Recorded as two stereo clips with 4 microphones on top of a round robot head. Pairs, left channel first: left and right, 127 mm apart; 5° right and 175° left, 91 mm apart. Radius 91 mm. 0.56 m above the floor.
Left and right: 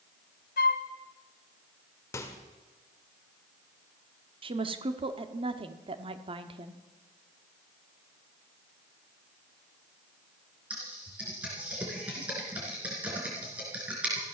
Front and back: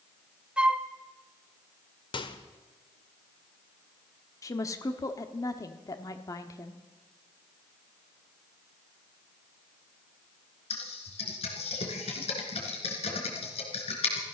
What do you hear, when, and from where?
0.6 s a flute: 95° left, 0.7 m
2.1 s a microwave: 20° left, 1.5 m
4.4 s a woman speaking: 55° right, 1.3 m
10.7 s typing on a keyboard: 5° right, 3.5 m